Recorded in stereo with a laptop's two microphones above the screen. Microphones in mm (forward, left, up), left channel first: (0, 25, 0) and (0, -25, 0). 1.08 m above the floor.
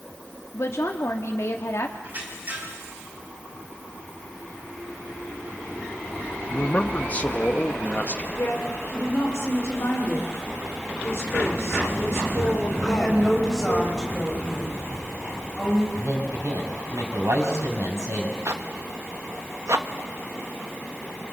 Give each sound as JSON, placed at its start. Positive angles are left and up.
{"t": 0.5, "sound": "a woman speaking", "side_deg": 70, "distance_m": 2.0}
{"t": 2.0, "sound": "a squeak", "side_deg": -35, "distance_m": 3.5}
{"t": 6.5, "sound": "a man speaking", "side_deg": 30, "distance_m": 1.9}
{"t": 8.4, "sound": "a woman speaking", "side_deg": 60, "distance_m": 3.0}
{"t": 12.8, "sound": "a woman speaking", "side_deg": 5, "distance_m": 6.5}
{"t": 15.9, "sound": "a man speaking", "side_deg": -80, "distance_m": 7.5}
{"t": 18.4, "sound": "a zipper", "side_deg": -75, "distance_m": 1.4}